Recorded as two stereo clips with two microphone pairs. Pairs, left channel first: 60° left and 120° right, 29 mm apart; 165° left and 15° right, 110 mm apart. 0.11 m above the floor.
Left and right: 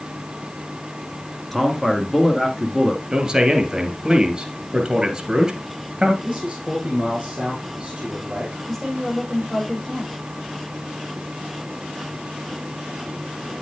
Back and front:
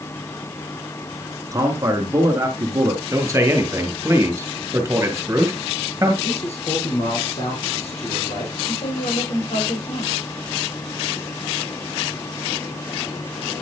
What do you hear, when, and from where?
1.5 s a man speaking: 20° right, 1.4 m
3.1 s a man speaking: 65° right, 2.5 m
6.2 s a man speaking: 175° left, 3 m
8.7 s a woman speaking: 145° left, 4.5 m